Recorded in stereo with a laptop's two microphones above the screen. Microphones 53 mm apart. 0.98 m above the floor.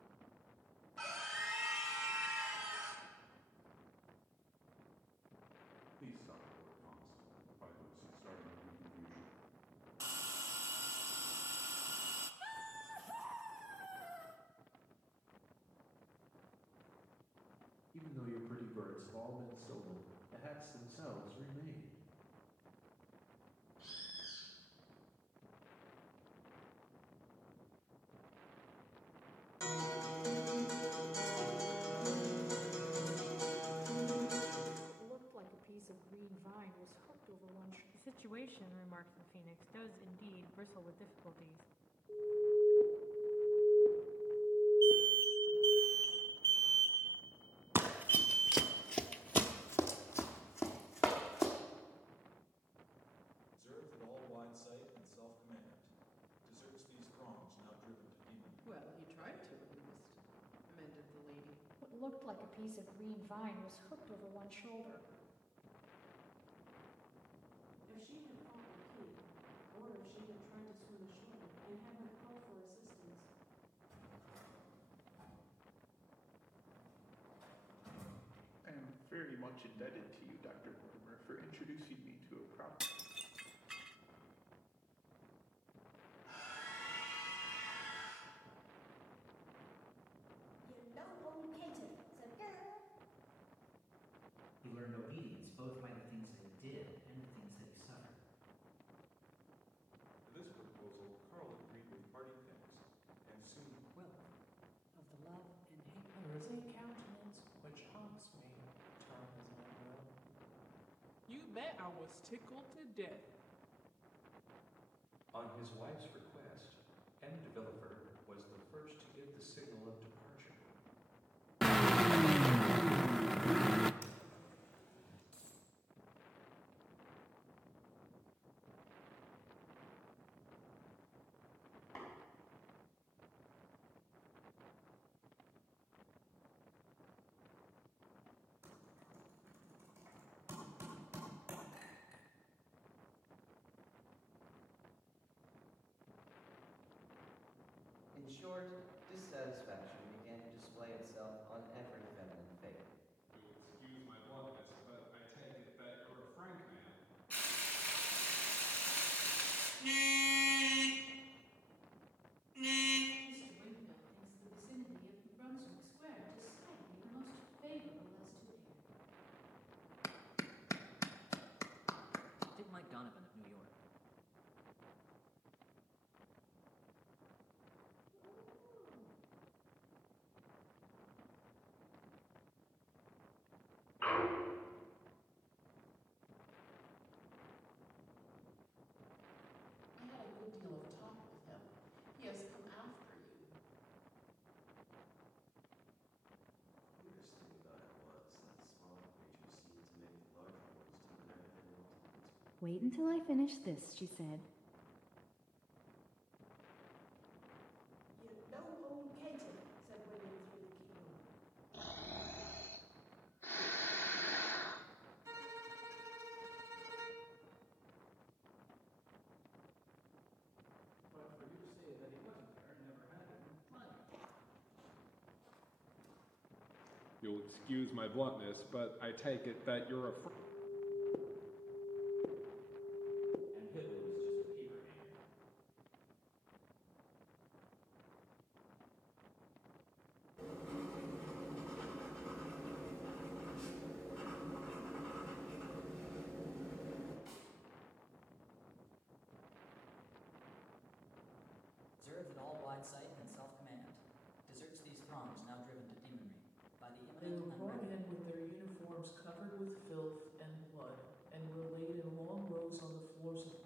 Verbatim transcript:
Please stop before it comes. By Lucy, starting with confusion. Even though your pretty birds have all been stolen, the hats themselves remain. Of green vine was hooked over one tree. The situation, remarked the phoenix, does indeed bristle with difficulties. Observe with all-wide sight and self-command. Deserts these throngs now driven to demon. Well, he tried to, at least, amended the lady. What looked like a piece of green vine was hooked over one shoulder. If she had fought the king, or if she had tried to swim ashore and had her call for assistance. I am very much indebted to you, Doctor Mortimer, for introducing me to a proper... You know old Caton, said girl. He learned obedience both by the things that he did and the things that he suffered. For this proposal, Carl agreed with party things, and soon... Well, of the love and hate there is a countenance which haunts me, time as I will. You bet I was tickled to death. On his wife's request, N. de Villefort was the first to give the signal of departure. In short, dissatisfaction began to display itself on every feminine face. You will excuse my bluntness, but I take it that you're a frank man. Mister Wingfield thinks the vicinity of New Brunswick Square decidedly the most favorable as to here. Did Mike Donovan of New York. Deal of talk with him. He has come after you. The weirdest thing about it was that the smaller creatures seemed to make the larger ones do whatever they wanted. Wait until I finish this, she said. You know old Caton, said William through the keyhole. For you to say that he wasn't there and never had him, fine. You'll excuse my bluntness, but I take it that you're a fr- And Hitler was just a paper hanger. Observe with all wide sight and self-command. Deserts these throngs now driven to demonry. By the imminent they were brought in with their uniforms covered with filth and blood, and were laid in long rows on the floors of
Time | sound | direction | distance
1.0 | a scream | 10° left (ahead or behind) | 2 m
6.0 | a man speaking | 20° left (ahead or behind) | 1.9 m
10.0 | a bell | 60° right (ahead or behind) | 0.8 m
12.4 | laughter | centre (ahead or behind) | 1.5 m
17.9 | a man speaking | 35° left (ahead or behind) | 1.6 m
23.8 | a bird | 85° left | 5.5 m
29.6 | a guitar | 85° left | 4 m
34.9 | a woman speaking | 50° right (ahead or behind) | 1.2 m
37.9 | a woman speaking | 35° left (ahead or behind) | 0.7 m
42.1 | an alarm | centre (ahead or behind) | 1.7 m
44.8 | an alarm | 60° left (ahead or behind) | 2.5 m
47.8 | running footsteps | 45° right (ahead or behind) | 1.3 m
53.6 | a man speaking | 85° left | 3.5 m
58.6 | a woman speaking | 5° left (ahead or behind) | 1.9 m
61.8 | a woman speaking | 15° left (ahead or behind) | 1.7 m
67.9 | a woman speaking | 20° right (ahead or behind) | 3 m
73.9 | a drawer | 10° left (ahead or behind) | 8 m
78.6 | a man speaking | 70° left (ahead or behind) | 2.5 m
82.8 | dishes clattering | 10° right (ahead or behind) | 0.8 m
86.3 | a scream | 70° left (ahead or behind) | 6.5 m
90.6 | a woman speaking | 80° left | 5.5 m
92.4 | a child speaking | 80° left | 2.5 m
94.6 | a man speaking | 45° left (ahead or behind) | 5.5 m
100.3 | a man speaking | 40° left (ahead or behind) | 3.5 m
103.9 | a man speaking | 5° left (ahead or behind) | 2 m
106.2 | a woman speaking | 60° left (ahead or behind) | 3 m
111.3 | a woman speaking | 10° left (ahead or behind) | 0.9 m
115.3 | a man speaking | 20° left (ahead or behind) | 4 m
121.6 | a drill | 5° left (ahead or behind) | 0.6 m
124.0 | footsteps | 40° left (ahead or behind) | 2.0 m
125.3 | a dropped coin | 20° left (ahead or behind) | 3 m
131.9 | tapping | 75° left (ahead or behind) | 6 m
138.6 | typing on a keyboard | 40° right (ahead or behind) | 4.5 m
141.7 | a clink | 85° left | 4.5 m
148.1 | a man speaking | 5° right (ahead or behind) | 4 m
153.3 | a man speaking | 45° left (ahead or behind) | 6.5 m
157.3 | frying | 30° left (ahead or behind) | 2.5 m
159.8 | a car horn | 10° left (ahead or behind) | 2.5 m
163.2 | a woman speaking | 25° right (ahead or behind) | 6.5 m
170.0 | a clap | 70° left (ahead or behind) | 0.6 m
172.6 | a man speaking | 10° left (ahead or behind) | 1.1 m
178.1 | a cat meowing | 50° left (ahead or behind) | 4.5 m
184.0 | a clunk | 40° left (ahead or behind) | 3 m
190.0 | a woman speaking | 75° left (ahead or behind) | 5 m
196.7 | a man speaking | 85° left | 6.5 m
202.6 | a woman speaking | 20° left (ahead or behind) | 0.5 m
208.2 | a woman speaking | 5° right (ahead or behind) | 4 m
211.7 | snoring | 45° left (ahead or behind) | 0.7 m
215.2 | a violin | 65° right (ahead or behind) | 1.4 m
221.1 | a man speaking | 20° left (ahead or behind) | 7 m
224.1 | footsteps | 15° right (ahead or behind) | 1.1 m
227.2 | a man speaking | 30° left (ahead or behind) | 0.7 m
230.4 | an alarm | 55° left (ahead or behind) | 0.8 m
233.5 | a man speaking | 35° left (ahead or behind) | 3 m
240.4 | writing | 15° left (ahead or behind) | 2.5 m
247.3 | a snare drum | centre (ahead or behind) | 3 m
252.0 | a man speaking | 45° left (ahead or behind) | 3.5 m
257.2 | a woman speaking | 50° left (ahead or behind) | 3.5 m